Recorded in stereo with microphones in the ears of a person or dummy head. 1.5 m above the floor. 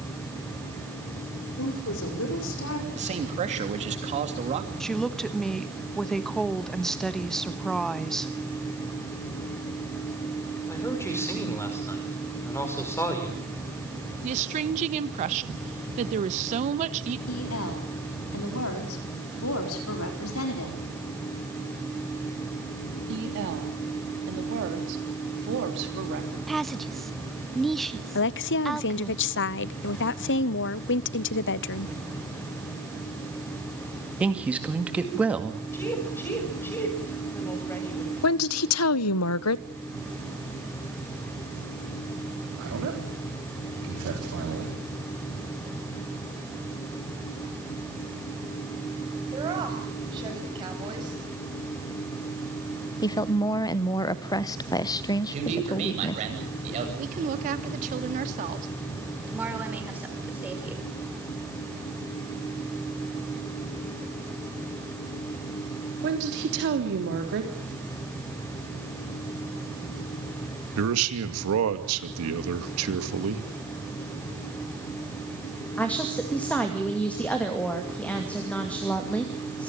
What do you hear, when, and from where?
1.6 s a woman speaking: 65° left (ahead or behind), 5.5 m
2.9 s a man speaking: 35° right (ahead or behind), 3 m
4.8 s a woman speaking: 5° left (ahead or behind), 1.3 m
10.7 s a man speaking: 15° left (ahead or behind), 5.5 m
14.2 s a woman speaking: 40° right (ahead or behind), 1.1 m
17.3 s a woman speaking: 80° left, 4.5 m
23.1 s a woman speaking: 65° right (ahead or behind), 4 m
26.5 s a woman speaking: centre (ahead or behind), 1.0 m
28.1 s a woman speaking: 55° left (ahead or behind), 0.8 m
34.2 s a man speaking: 5° right (ahead or behind), 2 m
35.7 s a woman speaking: 15° left (ahead or behind), 7 m
38.2 s a woman speaking: 80° left, 0.9 m
42.6 s a man speaking: 80° right, 4.5 m
49.3 s a woman speaking: 25° right (ahead or behind), 8 m
53.0 s a woman speaking: 20° left (ahead or behind), 1.0 m
55.3 s a man speaking: 35° right (ahead or behind), 9 m
57.0 s a woman speaking: 45° right (ahead or behind), 2.5 m
59.3 s a woman speaking: 10° right (ahead or behind), 5 m
66.0 s a woman speaking: 60° right (ahead or behind), 3 m
70.8 s a man speaking: 80° right, 2.5 m
75.8 s a woman speaking: 5° left (ahead or behind), 2.5 m